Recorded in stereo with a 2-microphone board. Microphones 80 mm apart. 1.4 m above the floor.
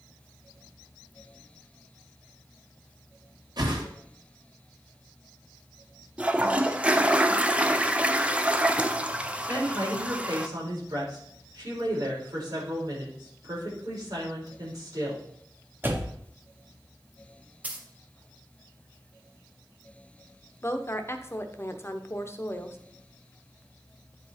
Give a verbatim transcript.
Then hiding her face on his breast, she lay there for several minutes, perfectly silent and still. Both are excellent plants on poor soils.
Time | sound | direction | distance
3.6 | a whoosh | 60° right (ahead or behind) | 1.8 m
6.2 | a toilet flushing | 15° right (ahead or behind) | 0.5 m
9.5 | a woman speaking | 50° right (ahead or behind) | 4 m
15.8 | a door slam | 25° right (ahead or behind) | 1.0 m
17.6 | a dropped coin | 20° right (ahead or behind) | 1.2 m
20.6 | a woman speaking | 30° left (ahead or behind) | 0.8 m